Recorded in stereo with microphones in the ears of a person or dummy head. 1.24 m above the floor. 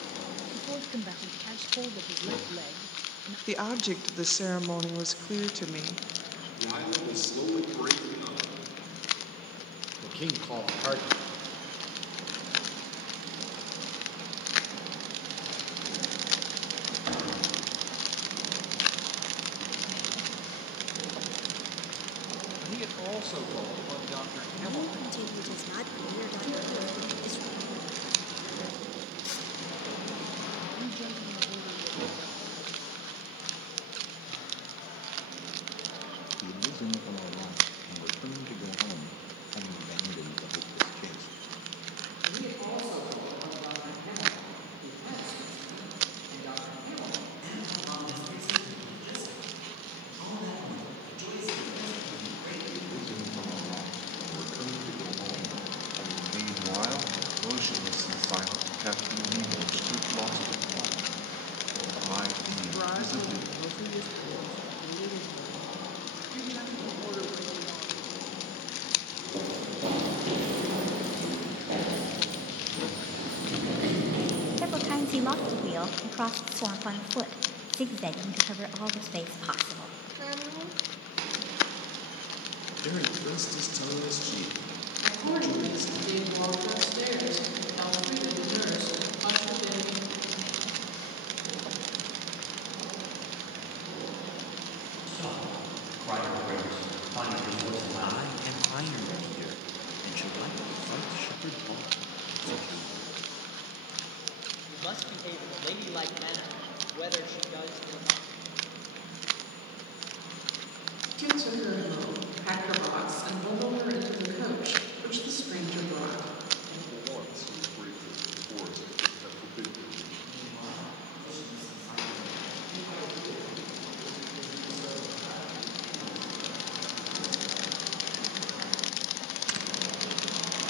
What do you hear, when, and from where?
0.5 s a woman speaking: 20° right (ahead or behind), 0.6 m
3.5 s a woman speaking: 5° left (ahead or behind), 0.6 m
6.6 s a man speaking: 75° left (ahead or behind), 3 m
10.0 s a man speaking: 5° left (ahead or behind), 1.2 m
17.1 s a door slam: 45° right (ahead or behind), 4 m
22.6 s a man speaking: centre (ahead or behind), 1.7 m
24.5 s a woman speaking: 50° left (ahead or behind), 0.7 m
26.4 s a woman speaking: 65° right (ahead or behind), 9 m
29.2 s tearing paper: 60° left (ahead or behind), 1.5 m
30.8 s a woman speaking: 25° right (ahead or behind), 1.1 m
36.4 s a man speaking: 45° left (ahead or behind), 0.9 m
42.3 s a man speaking: 75° right (ahead or behind), 3 m
47.4 s a man speaking: 75° right (ahead or behind), 6.5 m
52.7 s a man speaking: 10° left (ahead or behind), 3 m
56.3 s a man speaking: 10° right (ahead or behind), 2 m
62.5 s a woman speaking: 65° left (ahead or behind), 1.1 m
66.3 s a woman speaking: 5° left (ahead or behind), 3.5 m
69.3 s running footsteps: 25° right (ahead or behind), 4 m; by 75.6 s 60° right (ahead or behind), 10 m
74.6 s a woman speaking: 10° right (ahead or behind), 1.1 m
80.1 s a child speaking: 15° right (ahead or behind), 0.6 m
82.8 s a man speaking: 50° left (ahead or behind), 1.7 m
85.0 s a woman speaking: 85° right, 4 m
95.1 s a man speaking: 20° right (ahead or behind), 8 m
98.0 s a man speaking: 50° left (ahead or behind), 0.9 m
104.7 s a woman speaking: 25° left (ahead or behind), 1.9 m
111.2 s a woman speaking: 60° right (ahead or behind), 4.5 m
116.9 s a man speaking: 20° right (ahead or behind), 2.5 m
120.2 s a man speaking: 75° right (ahead or behind), 8 m
122.7 s a man speaking: 55° right (ahead or behind), 9.5 m
129.5 s snoring: 60° right (ahead or behind), 1.1 m